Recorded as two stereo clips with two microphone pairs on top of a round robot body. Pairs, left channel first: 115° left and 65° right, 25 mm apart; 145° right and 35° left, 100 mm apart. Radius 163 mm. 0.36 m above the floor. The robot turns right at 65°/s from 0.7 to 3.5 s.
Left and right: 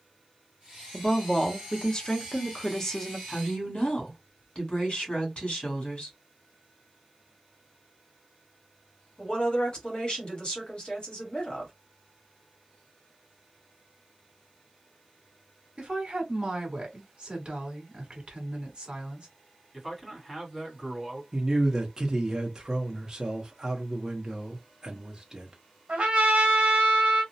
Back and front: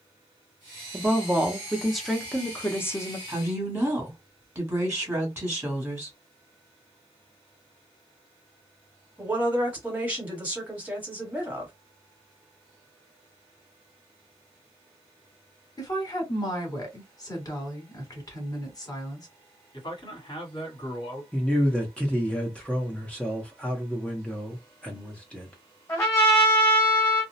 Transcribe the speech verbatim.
Above all, we can strengthen the criticism of, how do you know? Debray shrugged his shoulders. What other explanation did the circumstances admit of? If I had my way, said Dolly, after ten minutes' silence. If I cannot have that girl out... He knew that Kitty had thrown herself out of the window and was dead.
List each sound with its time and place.
0.9 s a woman speaking: 35° left, 0.8 m; by 3.2 s straight behind, 0.8 m
3.3 s a woman speaking: 75° left, 1.7 m; by 6.2 s 85° left, 1.7 m
9.2 s a woman speaking: 95° left, 1.7 m
15.8 s a woman speaking: 95° right, 1.5 m
19.7 s a man speaking: 145° right, 1.8 m
21.3 s a man speaking: 65° right, 0.9 m
25.9 s a trumpet: 85° right, 1.3 m